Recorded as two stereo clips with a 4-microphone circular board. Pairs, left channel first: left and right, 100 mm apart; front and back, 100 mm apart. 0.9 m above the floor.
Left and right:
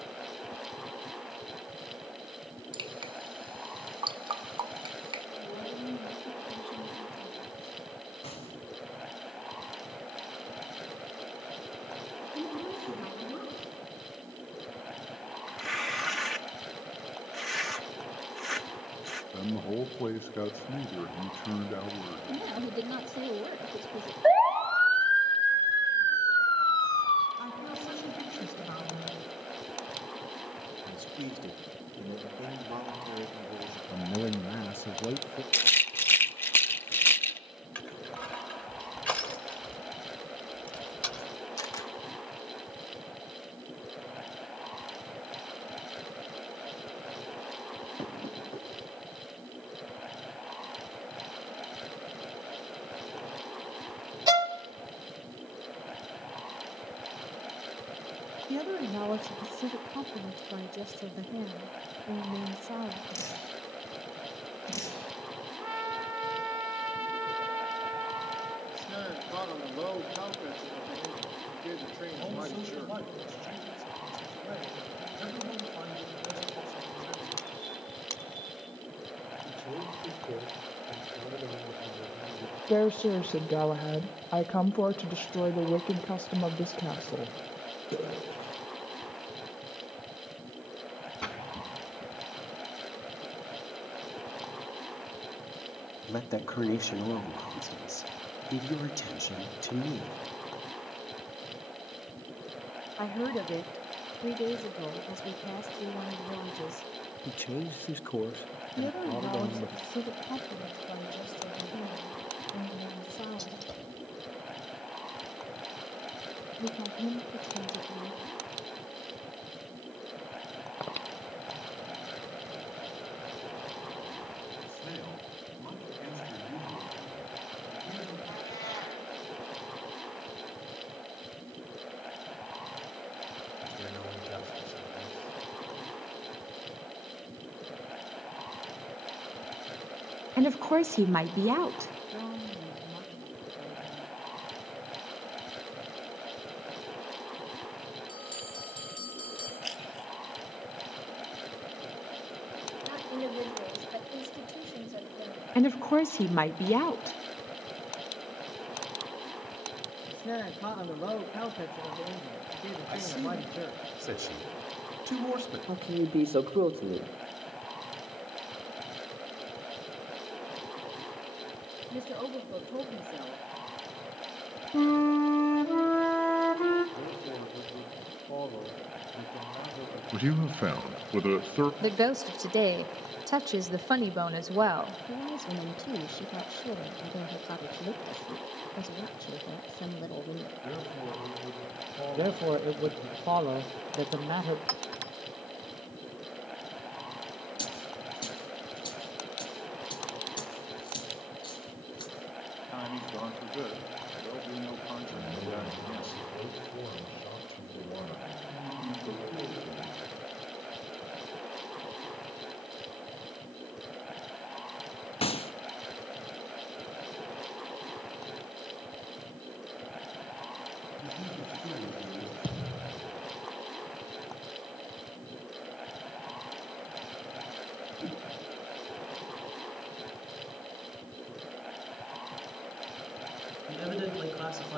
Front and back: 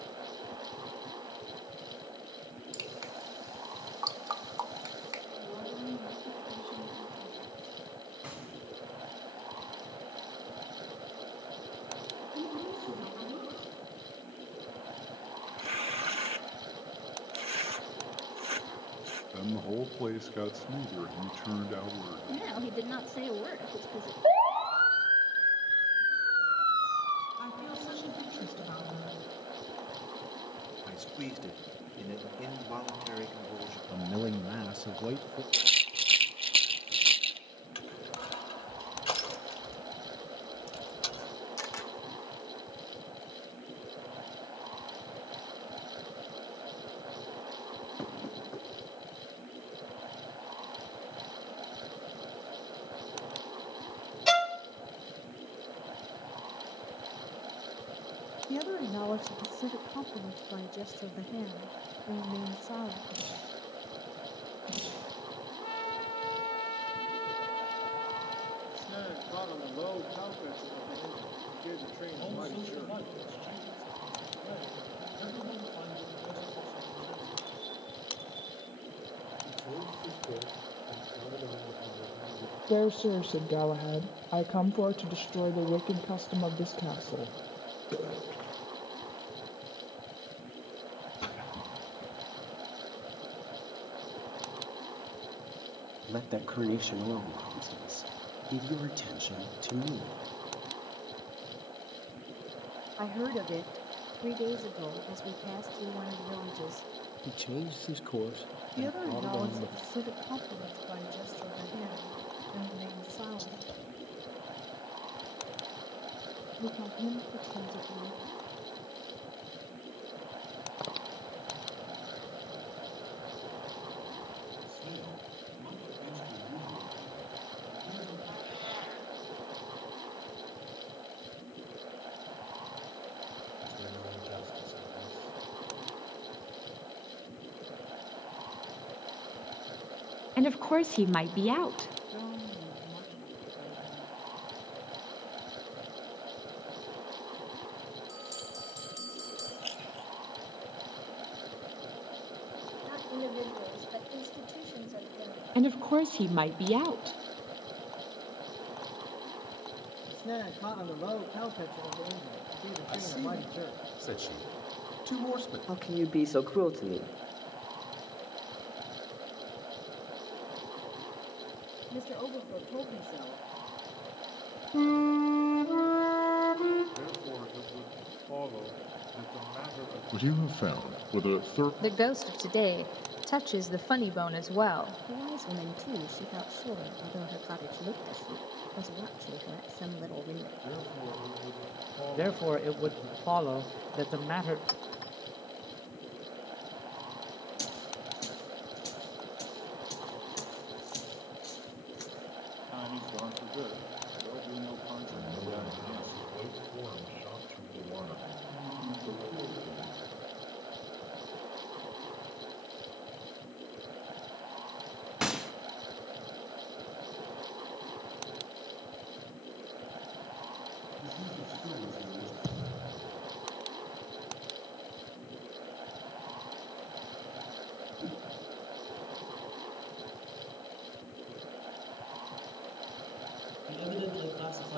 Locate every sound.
2.7 s dripping: 125° right, 0.8 m
5.4 s a woman speaking: 100° left, 7 m
8.2 s a gunshot: 100° left, 8 m
12.3 s a woman speaking: 155° left, 10 m
15.5 s tearing paper: straight behind, 1.1 m
19.3 s a man speaking: 90° left, 0.8 m
22.3 s a woman speaking: 70° right, 0.7 m
24.2 s a siren: 175° left, 5 m; by 27.3 s 125° left, 3.5 m
27.4 s a woman speaking: 30° left, 7.5 m
30.8 s a man speaking: 95° right, 1.1 m
33.9 s a man speaking: 115° left, 0.5 m
35.5 s a rattle: 160° left, 0.5 m
37.8 s crushing: 15° left, 4 m
41.6 s a camera shutter: 50° left, 1.2 m
48.0 s knocking: 60° left, 4.5 m
54.3 s a violin: 85° right, 0.9 m
58.5 s a woman speaking: 45° right, 0.9 m
63.1 s dripping: 150° left, 7 m
65.6 s a trumpet: 10° right, 4.5 m
68.7 s a man speaking: 5° right, 2 m
72.1 s a man speaking: 5° right, 6 m
77.4 s a squeak: 35° left, 4 m
79.4 s a man speaking: 10° right, 2.5 m
82.7 s a woman speaking: 20° left, 0.6 m
87.9 s a splash: 75° left, 10 m
91.2 s a splash: 10° left, 5 m
96.1 s a woman speaking: 145° left, 1.3 m
103.0 s a woman speaking: 140° left, 1.0 m
107.2 s a man speaking: 25° left, 0.7 m
108.8 s a woman speaking: 125° left, 1.6 m
113.4 s a gunshot: 5° left, 4 m
116.6 s a woman speaking: 35° left, 0.9 m
120.8 s breathing: 25° left, 1.1 m
124.7 s a man speaking: 165° left, 5 m
128.3 s a cat meowing: 145° left, 4.5 m
133.6 s a man speaking: 170° left, 4 m
140.4 s a woman speaking: 65° right, 0.6 m
142.1 s a woman speaking: 5° left, 1.7 m
148.1 s a bell: 125° left, 7.5 m
149.6 s keys jangling: straight behind, 9 m
152.9 s a woman speaking: 150° right, 1.7 m
155.6 s a woman speaking: 155° left, 0.7 m
160.1 s a man speaking: 20° left, 1.4 m
162.9 s a man speaking: 35° right, 1.9 m
165.7 s a man speaking: 85° right, 0.9 m
171.9 s a woman speaking: 20° right, 1.4 m
174.7 s a flute: 25° left, 1.6 m
176.9 s a man speaking: 75° left, 2.0 m
180.1 s a man speaking: 15° right, 0.7 m
181.8 s a woman speaking: 40° right, 0.7 m
185.1 s a woman speaking: 125° left, 0.8 m
190.6 s a man speaking: 25° left, 5 m
192.2 s a man speaking: 75° right, 0.7 m
194.7 s a clink: 20° right, 0.7 m
197.6 s a dropped coin: 50° left, 4 m
202.7 s a man speaking: 165° left, 1.5 m
205.1 s a man speaking: 110° left, 3.5 m
208.2 s a man speaking: 150° left, 4.5 m
215.2 s a gunshot: 95° left, 0.6 m
221.0 s a man speaking: 125° left, 7 m
222.4 s a thud: 125° left, 3.5 m
228.0 s a whoosh: 130° left, 2.5 m
233.7 s a man speaking: 175° right, 5 m